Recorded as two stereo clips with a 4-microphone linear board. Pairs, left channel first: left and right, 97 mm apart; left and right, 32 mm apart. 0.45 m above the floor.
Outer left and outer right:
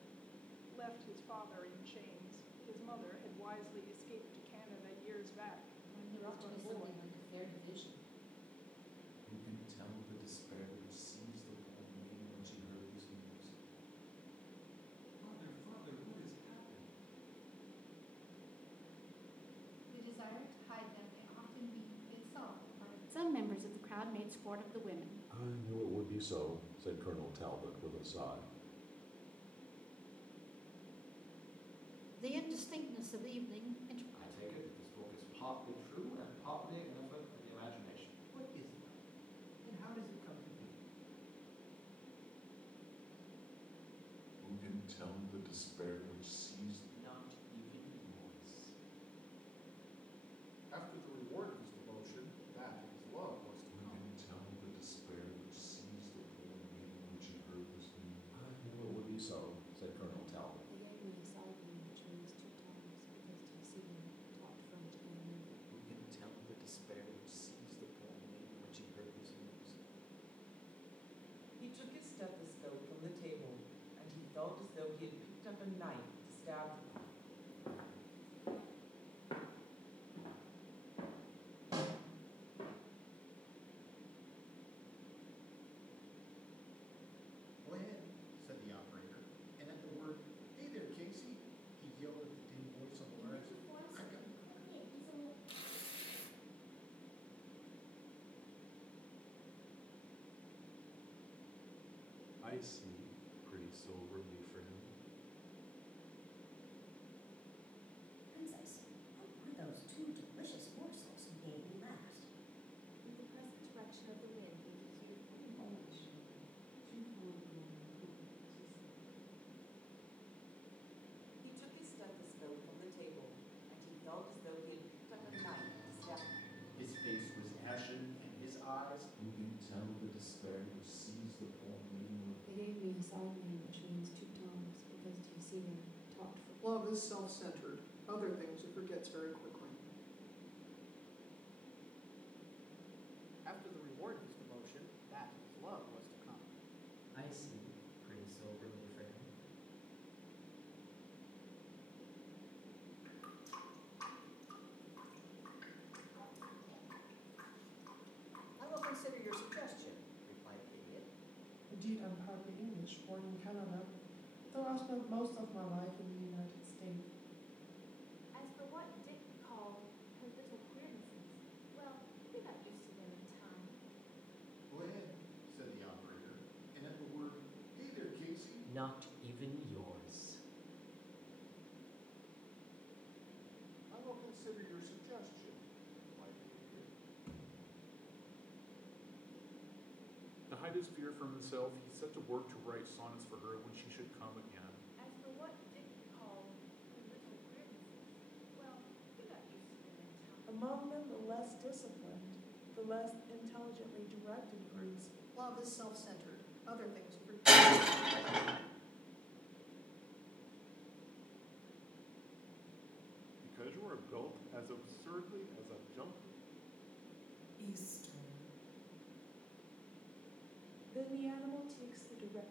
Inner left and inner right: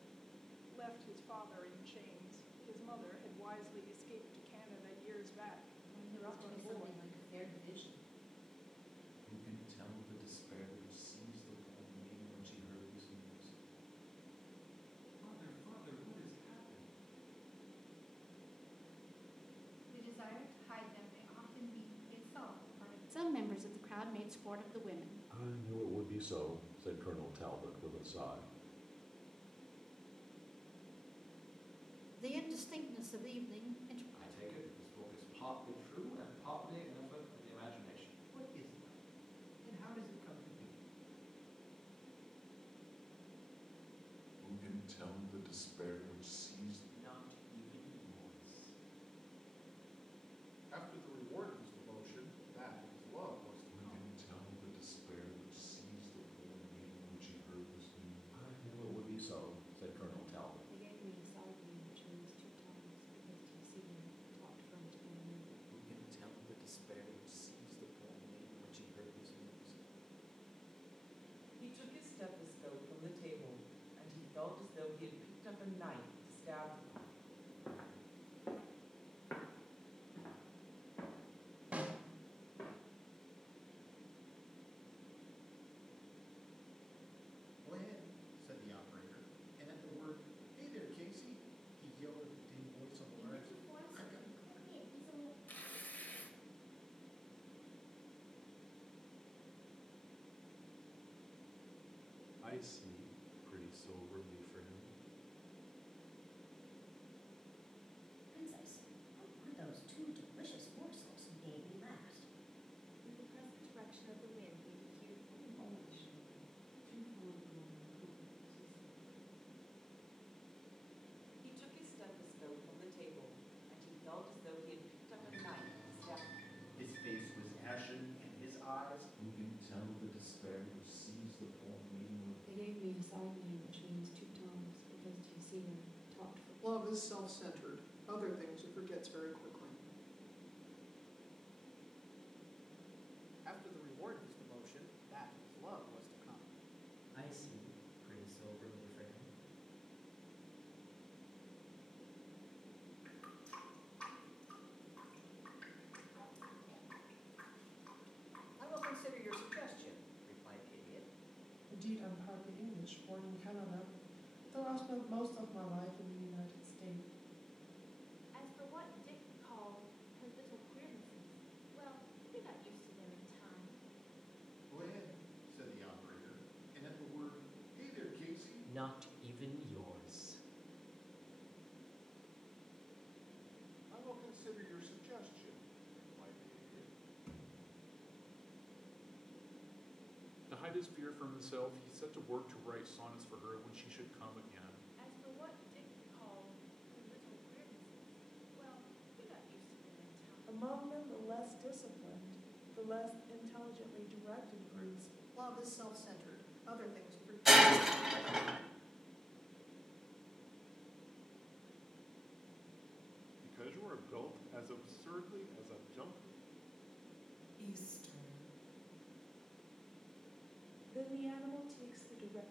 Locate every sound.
0.7 s a woman speaking: 10° left (ahead or behind), 0.7 m
6.1 s a woman speaking: 65° left (ahead or behind), 2.5 m
9.3 s a man speaking: 40° left (ahead or behind), 2.5 m
15.2 s a man speaking: 70° left (ahead or behind), 4 m
19.9 s a woman speaking: 65° left (ahead or behind), 3 m
23.1 s a woman speaking: 20° right (ahead or behind), 0.8 m
25.3 s a man speaking: 25° right (ahead or behind), 0.8 m
32.2 s a man speaking: 10° right (ahead or behind), 1.1 m
34.1 s a man speaking: 20° left (ahead or behind), 3.5 m
38.3 s a man speaking: 35° left (ahead or behind), 3.5 m
44.4 s a man speaking: 15° left (ahead or behind), 1.7 m
46.9 s a woman speaking: 55° left (ahead or behind), 3 m
50.7 s a man speaking: 40° left (ahead or behind), 1.9 m
53.7 s a man speaking: 35° left (ahead or behind), 3.5 m
58.3 s a man speaking: 60° left (ahead or behind), 1.7 m
60.7 s a woman speaking: 40° right (ahead or behind), 1.1 m
65.7 s a man speaking: 5° left (ahead or behind), 1.1 m
71.6 s a woman speaking: centre (ahead or behind), 2 m
76.9 s footsteps: 25° left (ahead or behind), 1.7 m; by 82.7 s 80° left, 3.5 m
81.7 s a snare drum: 40° right (ahead or behind), 1.5 m
87.6 s a man speaking: 10° left (ahead or behind), 2.5 m
93.2 s a woman speaking: 50° left (ahead or behind), 2.5 m
95.5 s tearing paper: 70° left (ahead or behind), 0.8 m
102.4 s a man speaking: 10° left (ahead or behind), 0.9 m
108.3 s a woman speaking: 30° left (ahead or behind), 2 m
113.0 s a woman speaking: 40° right (ahead or behind), 1.1 m
115.3 s a woman speaking: 45° left (ahead or behind), 1.9 m
121.4 s a woman speaking: 30° left (ahead or behind), 2 m
125.2 s a microwave: 45° left (ahead or behind), 2.5 m
126.8 s a man speaking: 70° left (ahead or behind), 3 m
129.2 s a man speaking: 70° left (ahead or behind), 2.5 m
132.5 s a woman speaking: 20° right (ahead or behind), 1.0 m
136.6 s a woman speaking: 15° left (ahead or behind), 1.6 m
143.4 s a man speaking: 15° right (ahead or behind), 0.9 m
147.1 s a man speaking: 10° left (ahead or behind), 3 m
153.1 s a running tap: 35° left (ahead or behind), 3 m
158.6 s a man speaking: 40° left (ahead or behind), 1.6 m
161.7 s a woman speaking: 20° left (ahead or behind), 2.5 m
168.3 s a woman speaking: 30° left (ahead or behind), 1.0 m
174.7 s a man speaking: 50° left (ahead or behind), 3.5 m
178.7 s a woman speaking: 15° right (ahead or behind), 1.1 m
183.9 s a man speaking: 25° right (ahead or behind), 1.5 m
187.3 s a thud: 20° left (ahead or behind), 1.7 m
190.5 s a man speaking: 25° right (ahead or behind), 0.8 m
195.0 s a woman speaking: 15° left (ahead or behind), 2 m
200.5 s a woman speaking: centre (ahead or behind), 1.4 m
205.3 s a woman speaking: centre (ahead or behind), 1.8 m
207.4 s breaking glass: 10° right (ahead or behind), 0.9 m
213.4 s a man speaking: 20° right (ahead or behind), 0.7 m
217.6 s a woman speaking: 25° left (ahead or behind), 2 m
220.9 s a woman speaking: centre (ahead or behind), 1.2 m